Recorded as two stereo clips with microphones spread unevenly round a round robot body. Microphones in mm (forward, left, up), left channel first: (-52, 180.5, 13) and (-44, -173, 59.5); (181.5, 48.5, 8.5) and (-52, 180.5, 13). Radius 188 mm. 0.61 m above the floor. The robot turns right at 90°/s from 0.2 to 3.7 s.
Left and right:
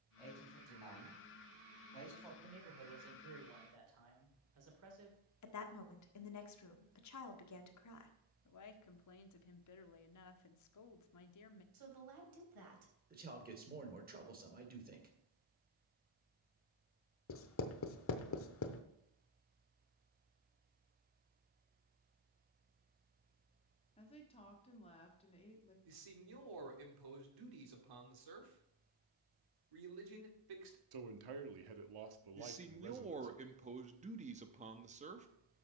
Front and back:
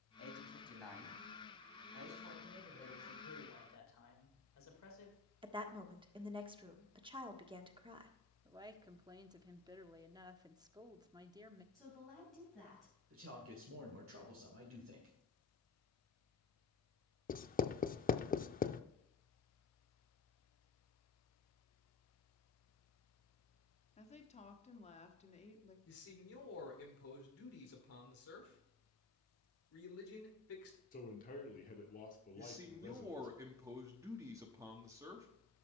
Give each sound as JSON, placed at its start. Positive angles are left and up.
{"t": 0.2, "sound": "a man speaking", "azimuth_deg": 0, "distance_m": 3.5}
{"t": 2.4, "sound": "a man speaking", "azimuth_deg": -150, "distance_m": 2.5}
{"t": 5.4, "sound": "a woman speaking", "azimuth_deg": 80, "distance_m": 1.4}
{"t": 8.4, "sound": "a woman speaking", "azimuth_deg": 75, "distance_m": 1.1}
{"t": 11.7, "sound": "a woman speaking", "azimuth_deg": -120, "distance_m": 3.5}
{"t": 13.1, "sound": "a man speaking", "azimuth_deg": -155, "distance_m": 2.0}
{"t": 17.3, "sound": "writing", "azimuth_deg": 35, "distance_m": 0.6}
{"t": 24.0, "sound": "a woman speaking", "azimuth_deg": 30, "distance_m": 1.6}
{"t": 25.9, "sound": "a man speaking", "azimuth_deg": -65, "distance_m": 2.0}
{"t": 30.9, "sound": "a man speaking", "azimuth_deg": -90, "distance_m": 1.3}
{"t": 32.4, "sound": "a man speaking", "azimuth_deg": -145, "distance_m": 1.0}